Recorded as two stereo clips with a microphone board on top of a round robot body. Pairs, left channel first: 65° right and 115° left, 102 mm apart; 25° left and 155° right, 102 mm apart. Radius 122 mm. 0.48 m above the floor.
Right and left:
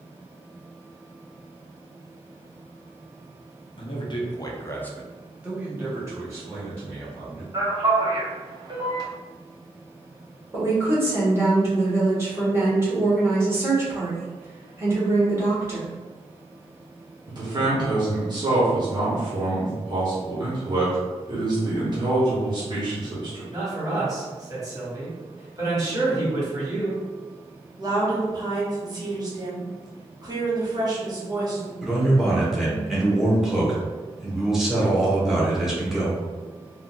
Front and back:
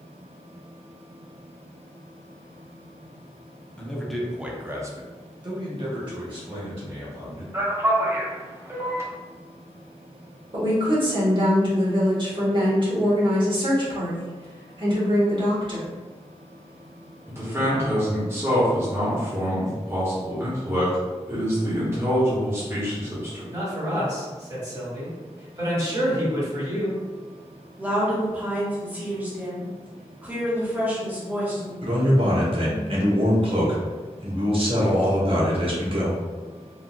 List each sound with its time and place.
3.8 s a man speaking: 55° right, 1.0 m; by 7.4 s 160° left, 2 m
7.5 s a man speaking: 145° left, 1.5 m
10.5 s a woman speaking: 175° left, 1.8 m
17.3 s a man speaking: 145° left, 1.2 m
23.5 s a man speaking: 160° left, 1.9 m
27.8 s a woman speaking: 135° left, 1.4 m
31.8 s a man speaking: 160° right, 1.3 m